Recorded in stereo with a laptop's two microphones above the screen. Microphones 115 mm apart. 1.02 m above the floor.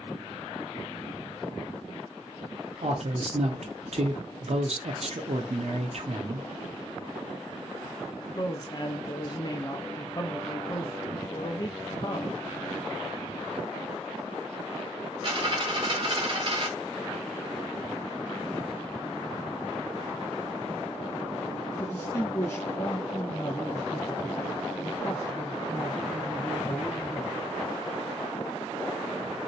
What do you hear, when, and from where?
2.8 s a man speaking: 60° right (ahead or behind), 0.7 m
8.3 s a woman speaking: 35° left (ahead or behind), 0.8 m
15.2 s a dropped coin: 45° right (ahead or behind), 1.0 m
21.8 s a man speaking: 20° left (ahead or behind), 1.0 m